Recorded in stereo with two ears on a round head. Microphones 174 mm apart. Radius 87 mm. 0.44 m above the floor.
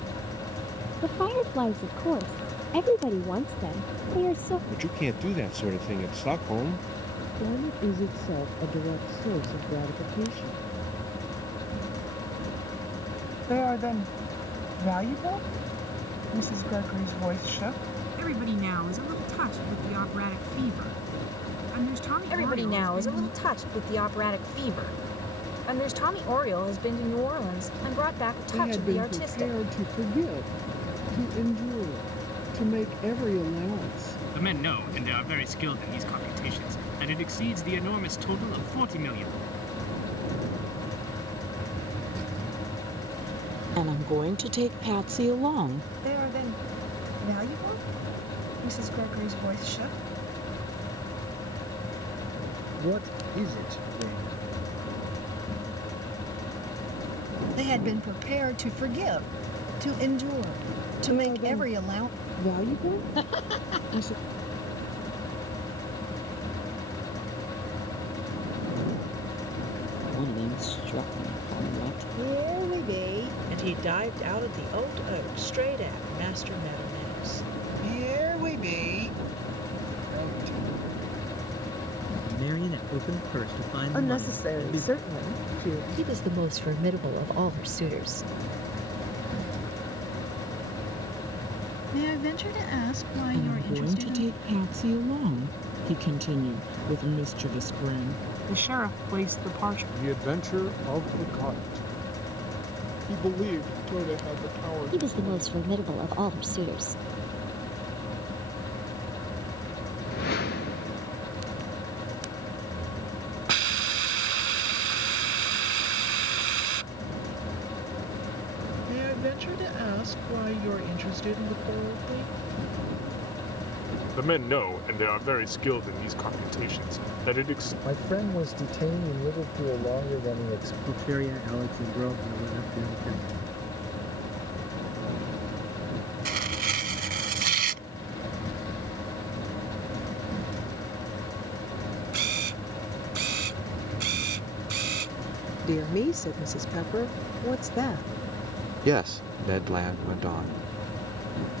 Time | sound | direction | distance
1.0 | a woman speaking | 5° left (ahead or behind) | ?
4.7 | a man speaking | centre (ahead or behind) | ?
7.4 | a woman speaking | 40° left (ahead or behind) | ?
13.5 | a woman speaking | 10° left (ahead or behind) | ?
18.2 | a woman speaking | 70° right (ahead or behind) | ?
22.3 | a woman speaking | 25° left (ahead or behind) | ?
28.5 | a woman speaking | centre (ahead or behind) | ?
34.4 | a man speaking | 60° left (ahead or behind) | ?
43.8 | a woman speaking | 30° right (ahead or behind) | ?
46.0 | a woman speaking | 65° right (ahead or behind) | ?
52.8 | a man speaking | 55° right (ahead or behind) | ?
57.6 | a woman speaking | 45° right (ahead or behind) | ?
61.1 | a woman speaking | 55° left (ahead or behind) | ?
63.1 | laughter | 35° left (ahead or behind) | ?
70.1 | a man speaking | 35° left (ahead or behind) | ?
72.2 | a woman speaking | 25° right (ahead or behind) | ?
73.5 | a woman speaking | 40° right (ahead or behind) | ?
77.8 | a woman speaking | 35° right (ahead or behind) | ?
82.2 | a man speaking | 25° left (ahead or behind) | ?
83.9 | a woman speaking | 10° left (ahead or behind) | ?
86.0 | a woman speaking | 50° right (ahead or behind) | ?
91.9 | a woman speaking | 60° left (ahead or behind) | ?
93.3 | a woman speaking | 35° right (ahead or behind) | ?
98.5 | a woman speaking | 10° right (ahead or behind) | ?
99.9 | a man speaking | centre (ahead or behind) | ?
103.1 | a woman speaking | 5° left (ahead or behind) | ?
104.9 | a woman speaking | 25° right (ahead or behind) | ?
110.0 | a whoosh | 60° left (ahead or behind) | ?
113.5 | a hiss | 75° right (ahead or behind) | ?
118.9 | a woman speaking | 60° right (ahead or behind) | ?
124.2 | a man speaking | 25° left (ahead or behind) | ?
127.8 | a man speaking | 25° left (ahead or behind) | ?
130.9 | a man speaking | 15° right (ahead or behind) | ?
136.2 | tearing paper | 55° right (ahead or behind) | ?
142.1 | a camera shutter | 60° right (ahead or behind) | ?
145.6 | a woman speaking | 20° left (ahead or behind) | ?
148.8 | a man speaking | 25° right (ahead or behind) | ?